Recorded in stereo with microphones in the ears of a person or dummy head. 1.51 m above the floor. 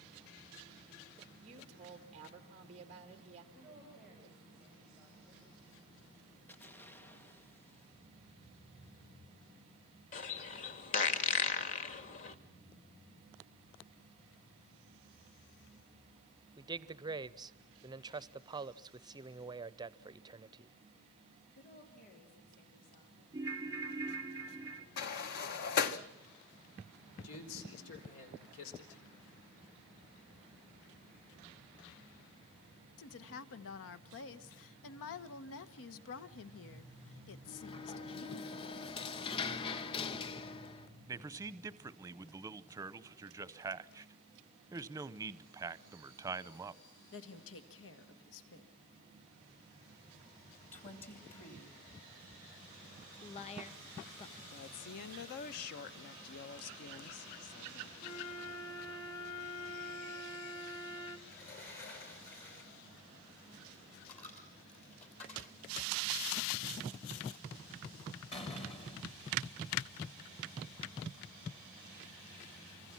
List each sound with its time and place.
1.4 s a woman speaking: 35° right (ahead or behind), 1.5 m
3.5 s a woman speaking: 5° right (ahead or behind), 7.5 m
6.5 s an explosion: 15° left (ahead or behind), 2 m
10.1 s a bird: 35° left (ahead or behind), 1.4 m
16.6 s a man speaking: 20° right (ahead or behind), 0.6 m
21.5 s a woman speaking: 55° left (ahead or behind), 3.5 m
23.3 s a ringtone: 20° right (ahead or behind), 1.0 m
25.0 s a sliding door: 55° left (ahead or behind), 1.1 m
27.2 s a man speaking: 85° left, 4 m
33.0 s a woman speaking: 70° left (ahead or behind), 1.1 m
37.5 s a sliding door: 35° left (ahead or behind), 1.2 m
41.1 s a man speaking: 20° right (ahead or behind), 0.7 m
47.1 s a woman speaking: 75° left (ahead or behind), 1.9 m
50.7 s a woman speaking: 40° left (ahead or behind), 3 m
53.2 s a woman speaking: 35° left (ahead or behind), 0.9 m
54.5 s a woman speaking: 50° left (ahead or behind), 0.9 m
58.0 s a flute: 15° left (ahead or behind), 1.5 m
61.3 s a sliding door: 50° left (ahead or behind), 4.5 m
64.1 s a dropped coin: 40° left (ahead or behind), 3 m
68.3 s a door slam: 30° left (ahead or behind), 1.7 m